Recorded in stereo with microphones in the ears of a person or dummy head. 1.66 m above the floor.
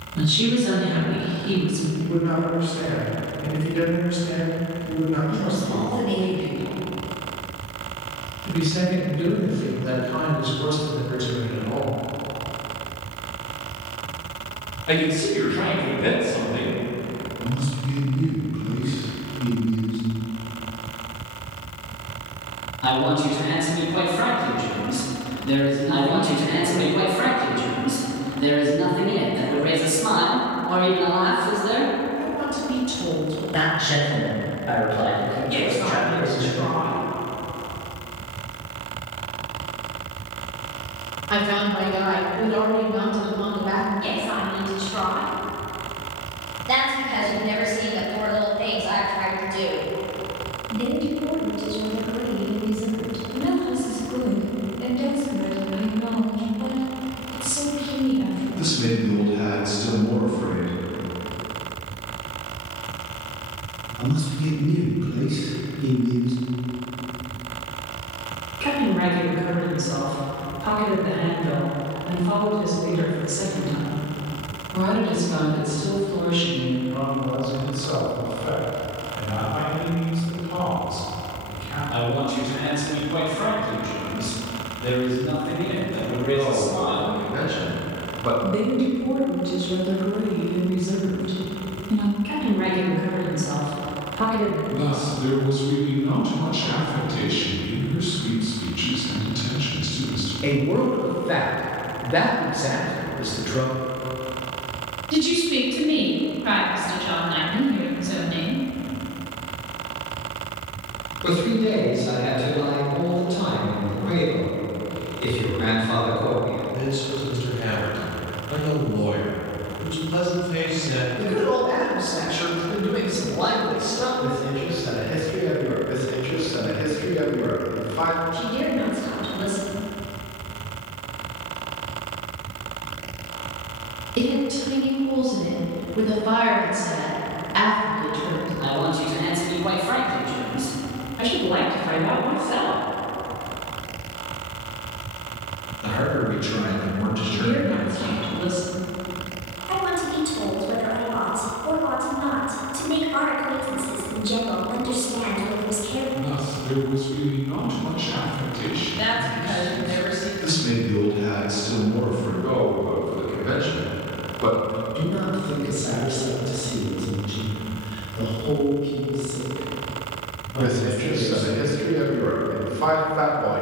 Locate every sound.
0.1 s a woman speaking: 55° right (ahead or behind), 1.0 m; by 1.9 s 60° right (ahead or behind), 0.6 m
2.0 s a man speaking: 40° left (ahead or behind), 0.7 m
5.3 s a woman speaking: 65° left (ahead or behind), 1.2 m
8.4 s a woman speaking: 65° right (ahead or behind), 1.2 m
14.9 s a man speaking: 45° left (ahead or behind), 0.8 m
17.4 s a man speaking: 40° left (ahead or behind), 0.7 m
22.8 s a man speaking: 55° left (ahead or behind), 1.5 m
25.9 s a man speaking: 70° right (ahead or behind), 0.9 m
32.2 s a woman speaking: 70° right (ahead or behind), 1.0 m
33.5 s a man speaking: 35° left (ahead or behind), 1.0 m
35.5 s a woman speaking: 35° left (ahead or behind), 1.1 m
41.3 s a woman speaking: 20° right (ahead or behind), 0.7 m
44.0 s a woman speaking: 5° left (ahead or behind), 0.7 m
46.7 s a woman speaking: 65° right (ahead or behind), 0.7 m
50.7 s a woman speaking: 45° right (ahead or behind), 1.3 m
53.3 s a woman speaking: 20° left (ahead or behind), 0.8 m
58.6 s a man speaking: 45° left (ahead or behind), 1.5 m
64.0 s a man speaking: 85° right, 0.8 m
68.6 s a woman speaking: 75° right (ahead or behind), 0.8 m
74.7 s a woman speaking: 40° right (ahead or behind), 1.0 m
76.9 s a man speaking: 50° left (ahead or behind), 0.9 m
81.9 s a man speaking: 55° left (ahead or behind), 0.6 m
86.3 s a man speaking: 15° right (ahead or behind), 0.5 m
88.4 s a woman speaking: 20° right (ahead or behind), 0.6 m
92.2 s a woman speaking: 25° right (ahead or behind), 0.5 m
94.7 s a man speaking: 75° left (ahead or behind), 1.2 m
100.4 s a man speaking: 10° left (ahead or behind), 0.5 m
105.1 s a woman speaking: 65° right (ahead or behind), 0.7 m
111.2 s a man speaking: 50° left (ahead or behind), 1.2 m
116.7 s a man speaking: 40° left (ahead or behind), 0.6 m
121.2 s a woman speaking: 15° left (ahead or behind), 0.6 m
124.2 s a man speaking: 20° left (ahead or behind), 0.8 m
125.8 s a man speaking: 55° left (ahead or behind), 0.6 m
128.3 s a woman speaking: 45° right (ahead or behind), 0.7 m
134.2 s a woman speaking: 50° right (ahead or behind), 0.5 m
138.6 s a man speaking: 20° right (ahead or behind), 0.6 m
141.2 s a woman speaking: 65° left (ahead or behind), 1.3 m
145.8 s a man speaking: 80° left, 0.7 m
147.2 s a woman speaking: 10° right (ahead or behind), 0.7 m
149.7 s a woman speaking: 55° right (ahead or behind), 0.9 m
156.1 s a man speaking: 10° left (ahead or behind), 0.5 m
159.0 s a woman speaking: 25° left (ahead or behind), 0.6 m
160.4 s a man speaking: 55° left (ahead or behind), 1.2 m
162.4 s a man speaking: 20° right (ahead or behind), 0.8 m
164.7 s a man speaking: 50° left (ahead or behind), 1.3 m
170.6 s a man speaking: 65° right (ahead or behind), 0.6 m